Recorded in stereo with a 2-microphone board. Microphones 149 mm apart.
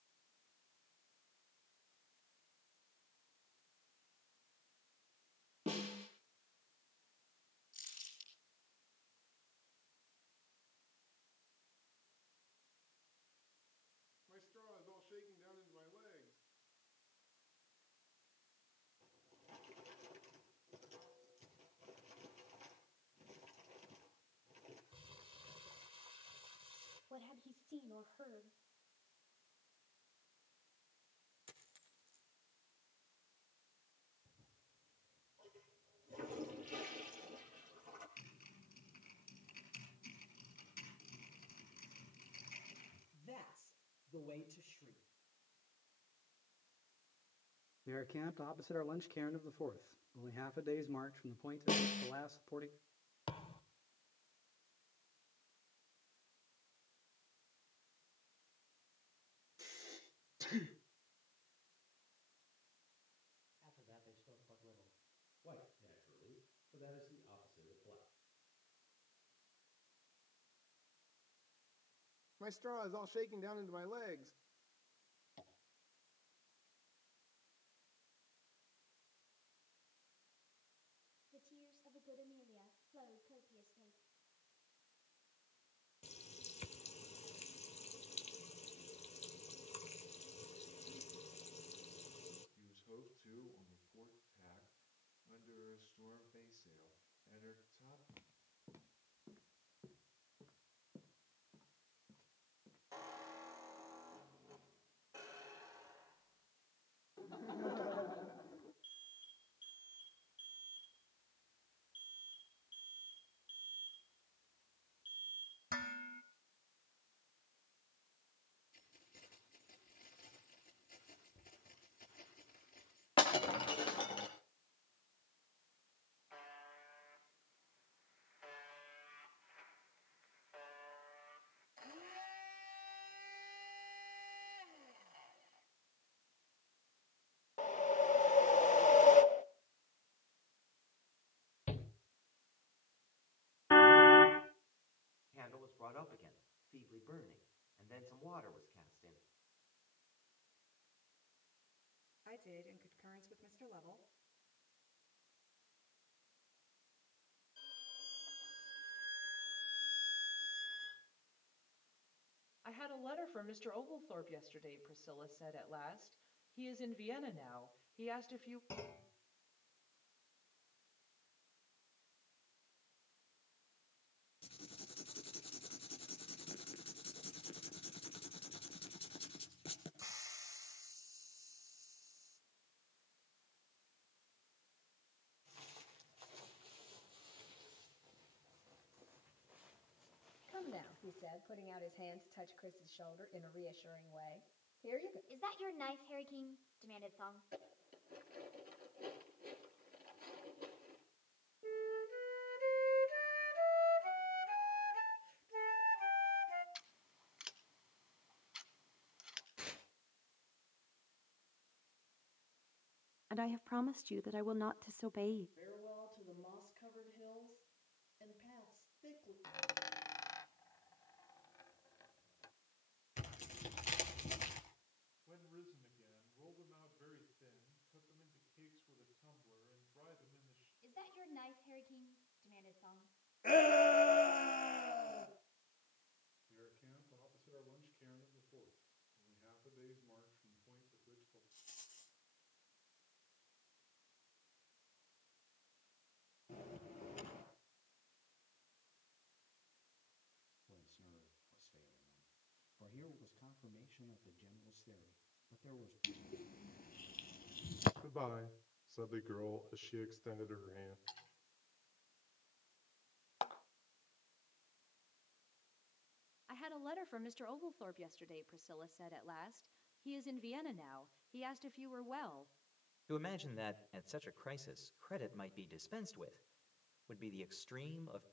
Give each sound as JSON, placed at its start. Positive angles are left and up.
{"t": 5.7, "sound": "a snare drum", "side_deg": -45, "distance_m": 7.5}
{"t": 7.7, "sound": "crumpling", "side_deg": 65, "distance_m": 8.5}
{"t": 14.3, "sound": "a man speaking", "side_deg": 0, "distance_m": 6.5}
{"t": 19.0, "sound": "a drawer", "side_deg": -50, "distance_m": 4.0}
{"t": 24.9, "sound": "crumpling", "side_deg": -35, "distance_m": 2.0}
{"t": 27.1, "sound": "a woman speaking", "side_deg": -40, "distance_m": 2.5}
{"t": 31.5, "sound": "a dropped coin", "side_deg": -40, "distance_m": 3.0}
{"t": 34.2, "sound": "a toilet flushing", "side_deg": -60, "distance_m": 3.5}
{"t": 38.2, "sound": "typing on a keyboard", "side_deg": 80, "distance_m": 6.0}
{"t": 43.1, "sound": "a man speaking", "side_deg": 50, "distance_m": 7.0}
{"t": 47.9, "sound": "a man speaking", "side_deg": 20, "distance_m": 1.0}
{"t": 51.7, "sound": "a snare drum", "side_deg": 60, "distance_m": 1.7}
{"t": 53.3, "sound": "a thud", "side_deg": 40, "distance_m": 1.3}
{"t": 59.6, "sound": "breathing", "side_deg": -25, "distance_m": 4.5}
{"t": 63.6, "sound": "a man speaking", "side_deg": -20, "distance_m": 9.5}
{"t": 65.4, "sound": "a man speaking", "side_deg": 35, "distance_m": 9.0}
{"t": 72.4, "sound": "a man speaking", "side_deg": -25, "distance_m": 1.0}
{"t": 75.4, "sound": "tapping", "side_deg": 70, "distance_m": 2.5}
{"t": 81.3, "sound": "a woman speaking", "side_deg": -35, "distance_m": 6.0}
{"t": 86.0, "sound": "a running tap", "side_deg": 45, "distance_m": 1.1}
{"t": 92.6, "sound": "a man speaking", "side_deg": 55, "distance_m": 6.5}
{"t": 98.1, "sound": "footsteps", "side_deg": -15, "distance_m": 0.7}
{"t": 102.9, "sound": "a squeak", "side_deg": -20, "distance_m": 2.0}
{"t": 107.2, "sound": "laughter", "side_deg": 25, "distance_m": 1.1}
{"t": 108.8, "sound": "an alarm", "side_deg": -10, "distance_m": 5.5}
{"t": 115.7, "sound": "dishes clattering", "side_deg": -80, "distance_m": 3.5}
{"t": 118.7, "sound": "keys jangling", "side_deg": 70, "distance_m": 5.5}
{"t": 123.2, "sound": "breaking glass", "side_deg": 35, "distance_m": 4.0}
{"t": 126.3, "sound": "a buzzer", "side_deg": -5, "distance_m": 5.0}
{"t": 131.8, "sound": "a blender", "side_deg": -70, "distance_m": 2.5}
{"t": 137.6, "sound": "a whoosh", "side_deg": 55, "distance_m": 0.8}
{"t": 141.7, "sound": "a shout", "side_deg": 55, "distance_m": 1.7}
{"t": 143.7, "sound": "a car horn", "side_deg": 25, "distance_m": 3.0}
{"t": 145.3, "sound": "a man speaking", "side_deg": 15, "distance_m": 5.0}
{"t": 152.2, "sound": "a woman speaking", "side_deg": -75, "distance_m": 3.5}
{"t": 157.6, "sound": "a violin", "side_deg": -35, "distance_m": 2.5}
{"t": 162.6, "sound": "a woman speaking", "side_deg": 5, "distance_m": 3.0}
{"t": 168.7, "sound": "a clunk", "side_deg": 15, "distance_m": 1.6}
{"t": 174.4, "sound": "writing", "side_deg": 40, "distance_m": 1.8}
{"t": 180.0, "sound": "a hiss", "side_deg": -20, "distance_m": 1.0}
{"t": 185.4, "sound": "footsteps", "side_deg": -45, "distance_m": 5.5}
{"t": 190.5, "sound": "a woman speaking", "side_deg": 25, "distance_m": 3.0}
{"t": 195.3, "sound": "a woman speaking", "side_deg": 10, "distance_m": 2.5}
{"t": 197.5, "sound": "dishes clattering", "side_deg": -80, "distance_m": 3.0}
{"t": 201.6, "sound": "a flute", "side_deg": -80, "distance_m": 1.2}
{"t": 206.8, "sound": "scissors", "side_deg": -5, "distance_m": 1.1}
{"t": 209.6, "sound": "tearing paper", "side_deg": -5, "distance_m": 1.7}
{"t": 213.3, "sound": "a woman speaking", "side_deg": -10, "distance_m": 0.7}
{"t": 215.6, "sound": "a woman speaking", "side_deg": 60, "distance_m": 9.5}
{"t": 219.4, "sound": "a dropped coin", "side_deg": 20, "distance_m": 0.5}
{"t": 223.2, "sound": "tearing paper", "side_deg": 55, "distance_m": 3.5}
{"t": 225.3, "sound": "a man speaking", "side_deg": -10, "distance_m": 8.5}
{"t": 230.8, "sound": "a woman speaking", "side_deg": 65, "distance_m": 3.0}
{"t": 233.4, "sound": "a shout", "side_deg": 65, "distance_m": 5.0}
{"t": 236.5, "sound": "a man speaking", "side_deg": 0, "distance_m": 9.5}
{"t": 241.5, "sound": "a rattle", "side_deg": 60, "distance_m": 3.0}
{"t": 246.5, "sound": "a bell", "side_deg": 50, "distance_m": 7.0}
{"t": 250.7, "sound": "a man speaking", "side_deg": 50, "distance_m": 3.5}
{"t": 256.0, "sound": "crushing", "side_deg": 75, "distance_m": 0.8}
{"t": 258.0, "sound": "a man speaking", "side_deg": 0, "distance_m": 1.5}
{"t": 261.1, "sound": "a splash", "side_deg": 35, "distance_m": 3.5}
{"t": 263.4, "sound": "a clap", "side_deg": 50, "distance_m": 2.5}
{"t": 266.5, "sound": "a woman speaking", "side_deg": 0, "distance_m": 0.9}
{"t": 273.1, "sound": "a man speaking", "side_deg": 0, "distance_m": 1.8}